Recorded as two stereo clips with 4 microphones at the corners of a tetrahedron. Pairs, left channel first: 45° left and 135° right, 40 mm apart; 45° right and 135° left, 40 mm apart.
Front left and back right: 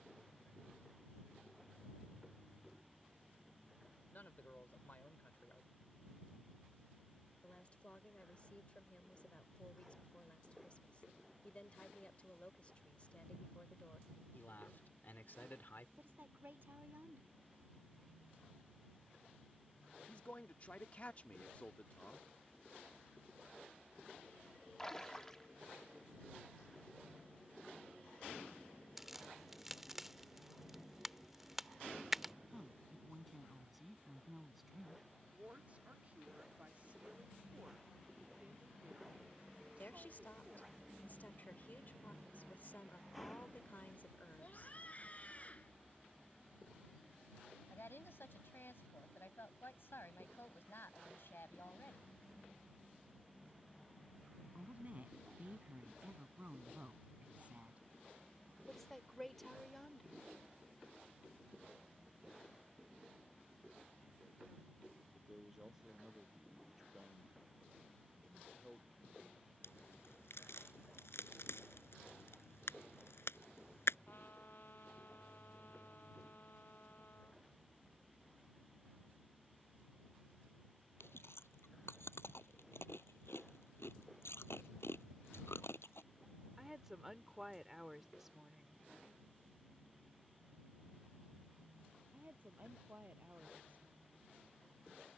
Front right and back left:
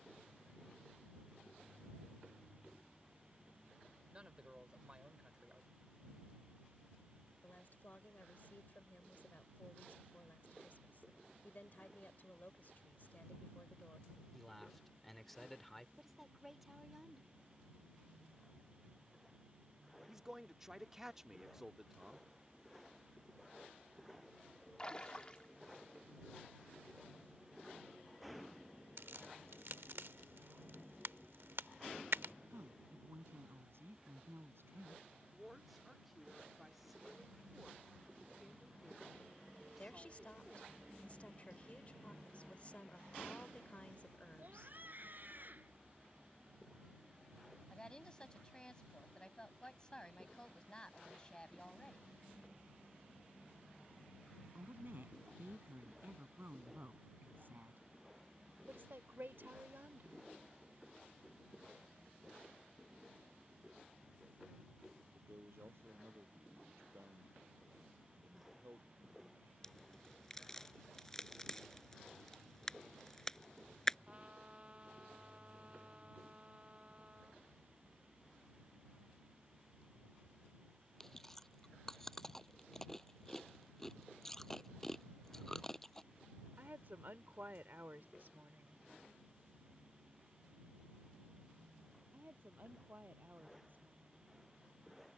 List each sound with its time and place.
4.1 s a man speaking: 75° left
7.4 s a woman speaking: 10° right
14.3 s a man speaking: 40° left
16.0 s a woman speaking: 135° right
20.1 s a man speaking: 65° left
24.8 s a splash: 15° right
29.0 s a crack: 145° left
32.5 s a woman speaking: 140° left
35.3 s a woman speaking: 140° right
39.8 s a woman speaking: 10° left
44.4 s a scream: 100° left
47.7 s a woman speaking: 25° left
54.4 s a woman speaking: 175° left
58.7 s a woman speaking: 130° left
65.2 s a man speaking: 145° left
69.6 s a crack: 35° left
74.1 s a trumpet: 80° left
81.0 s chewing: 40° left
86.6 s a woman speaking: 145° left
92.1 s a woman speaking: straight behind